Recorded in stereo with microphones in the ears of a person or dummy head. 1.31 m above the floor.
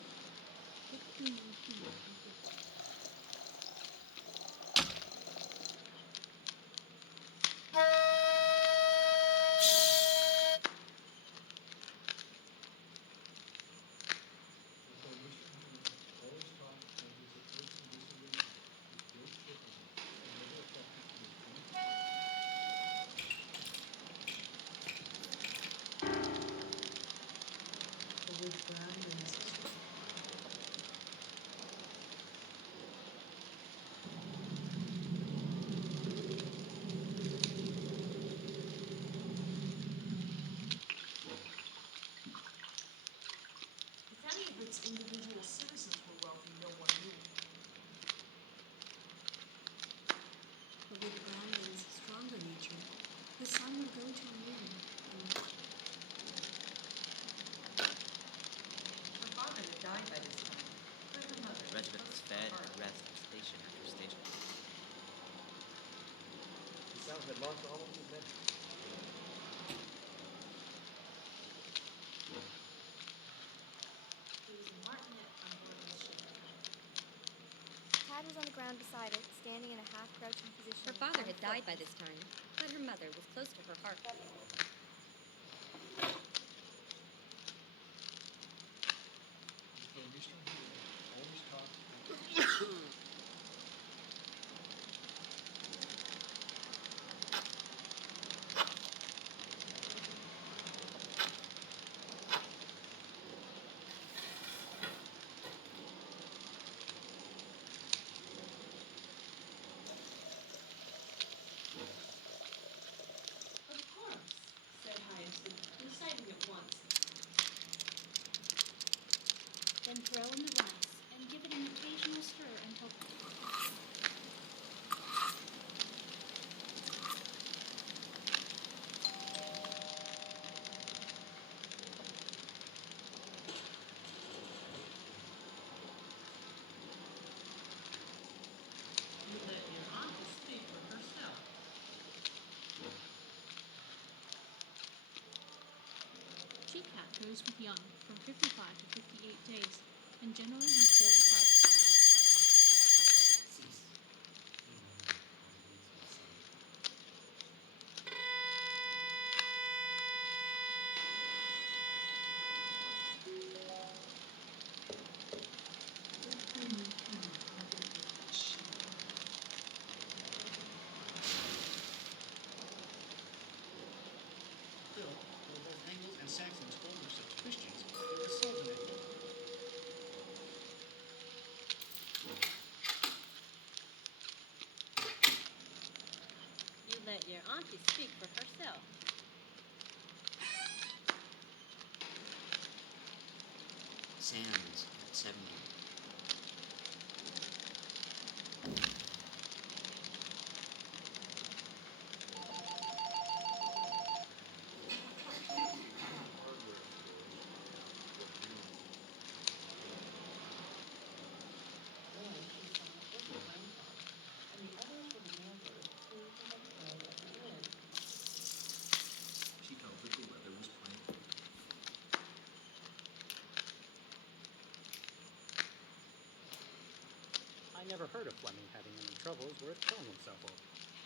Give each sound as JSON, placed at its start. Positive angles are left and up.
{"t": 0.9, "sound": "a woman speaking", "side_deg": -65, "distance_m": 0.8}
{"t": 2.4, "sound": "boiling", "side_deg": 70, "distance_m": 0.9}
{"t": 4.8, "sound": "a door slam", "side_deg": -5, "distance_m": 0.9}
{"t": 7.7, "sound": "a flute", "side_deg": 80, "distance_m": 0.6}
{"t": 9.6, "sound": "laughter", "side_deg": 35, "distance_m": 1.6}
{"t": 14.8, "sound": "a man speaking", "side_deg": 70, "distance_m": 2.0}
{"t": 21.7, "sound": "a flute", "side_deg": -50, "distance_m": 1.2}
{"t": 23.1, "sound": "a pop", "side_deg": 45, "distance_m": 5.0}
{"t": 26.0, "sound": "a piano", "side_deg": 45, "distance_m": 0.6}
{"t": 28.3, "sound": "a woman speaking", "side_deg": 75, "distance_m": 2.5}
{"t": 29.6, "sound": "a snare drum", "side_deg": -15, "distance_m": 0.9}
{"t": 34.0, "sound": "breathing", "side_deg": -45, "distance_m": 0.7}
{"t": 40.9, "sound": "a gasp", "side_deg": -80, "distance_m": 4.0}
{"t": 44.1, "sound": "a woman speaking", "side_deg": -75, "distance_m": 5.0}
{"t": 50.9, "sound": "a woman speaking", "side_deg": -85, "distance_m": 3.5}
{"t": 55.4, "sound": "chopping", "side_deg": 0, "distance_m": 8.0}
{"t": 59.2, "sound": "a woman speaking", "side_deg": 55, "distance_m": 5.5}
{"t": 61.7, "sound": "a man speaking", "side_deg": 65, "distance_m": 1.1}
{"t": 64.2, "sound": "a gunshot", "side_deg": 85, "distance_m": 4.5}
{"t": 66.9, "sound": "a man speaking", "side_deg": 10, "distance_m": 2.0}
{"t": 69.7, "sound": "a thud", "side_deg": -25, "distance_m": 0.9}
{"t": 74.5, "sound": "a woman speaking", "side_deg": -85, "distance_m": 3.0}
{"t": 78.0, "sound": "a woman speaking", "side_deg": 15, "distance_m": 0.5}
{"t": 80.9, "sound": "a woman speaking", "side_deg": -45, "distance_m": 0.8}
{"t": 84.0, "sound": "a drawer", "side_deg": 15, "distance_m": 2.5}
{"t": 89.8, "sound": "a man speaking", "side_deg": 55, "distance_m": 3.0}
{"t": 92.1, "sound": "a sneeze", "side_deg": -60, "distance_m": 0.7}
{"t": 97.3, "sound": "a zipper", "side_deg": -70, "distance_m": 1.3}
{"t": 103.9, "sound": "dishes clattering", "side_deg": -10, "distance_m": 3.0}
{"t": 109.8, "sound": "boiling", "side_deg": 70, "distance_m": 1.7}
{"t": 113.7, "sound": "a woman speaking", "side_deg": 35, "distance_m": 8.0}
{"t": 116.9, "sound": "crushing", "side_deg": -50, "distance_m": 0.5}
{"t": 119.9, "sound": "a woman speaking", "side_deg": 60, "distance_m": 1.7}
{"t": 123.0, "sound": "cutlery clinking", "side_deg": 5, "distance_m": 0.8}
{"t": 129.0, "sound": "a doorbell", "side_deg": 30, "distance_m": 0.8}
{"t": 133.5, "sound": "crushing", "side_deg": 30, "distance_m": 0.7}
{"t": 139.2, "sound": "a woman speaking", "side_deg": 90, "distance_m": 5.5}
{"t": 146.7, "sound": "a woman speaking", "side_deg": -50, "distance_m": 0.6}
{"t": 150.6, "sound": "a fire alarm", "side_deg": 60, "distance_m": 1.8}
{"t": 153.5, "sound": "a man speaking", "side_deg": -75, "distance_m": 7.0}
{"t": 158.1, "sound": "a violin", "side_deg": -10, "distance_m": 1.4}
{"t": 163.2, "sound": "a ringtone", "side_deg": -45, "distance_m": 0.6}
{"t": 164.9, "sound": "tapping", "side_deg": -5, "distance_m": 4.0}
{"t": 166.2, "sound": "a woman speaking", "side_deg": -35, "distance_m": 6.5}
{"t": 171.0, "sound": "a whoosh", "side_deg": -65, "distance_m": 0.9}
{"t": 174.9, "sound": "a man speaking", "side_deg": 50, "distance_m": 2.5}
{"t": 177.9, "sound": "a clink", "side_deg": 35, "distance_m": 7.0}
{"t": 181.8, "sound": "keys jangling", "side_deg": 5, "distance_m": 2.5}
{"t": 186.9, "sound": "a woman speaking", "side_deg": 15, "distance_m": 1.1}
{"t": 190.4, "sound": "a squeak", "side_deg": -25, "distance_m": 0.5}
{"t": 194.2, "sound": "a man speaking", "side_deg": 75, "distance_m": 1.7}
{"t": 198.6, "sound": "an explosion", "side_deg": -35, "distance_m": 6.5}
{"t": 202.3, "sound": "a phone ringing", "side_deg": -35, "distance_m": 0.8}
{"t": 204.8, "sound": "throat clearing", "side_deg": -15, "distance_m": 4.0}
{"t": 206.4, "sound": "a man speaking", "side_deg": -75, "distance_m": 1.9}
{"t": 212.1, "sound": "a woman speaking", "side_deg": -30, "distance_m": 3.5}
{"t": 217.9, "sound": "a running tap", "side_deg": 80, "distance_m": 1.7}
{"t": 219.6, "sound": "a man speaking", "side_deg": -70, "distance_m": 6.0}
{"t": 221.1, "sound": "a finger snap", "side_deg": 70, "distance_m": 1.0}
{"t": 227.7, "sound": "a man speaking", "side_deg": -15, "distance_m": 0.9}